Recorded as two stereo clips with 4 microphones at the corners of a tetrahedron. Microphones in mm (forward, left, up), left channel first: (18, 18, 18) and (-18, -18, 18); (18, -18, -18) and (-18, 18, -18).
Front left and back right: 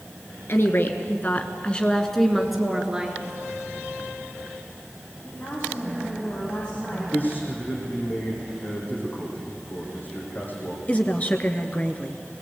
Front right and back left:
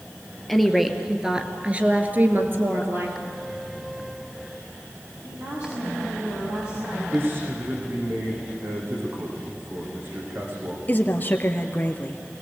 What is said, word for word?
At any rate, he thought, I shall have three months more of life. This is going to be made uh, difficult for Mister Caswell. Isabel shook her head gravely.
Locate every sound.
0.5 s a woman speaking: 40° left, 2.5 m; by 3.2 s 155° left, 2.5 m
5.2 s a woman speaking: 115° left, 10 m
7.1 s a man speaking: 95° left, 6.5 m
10.9 s a woman speaking: 5° right, 1.8 m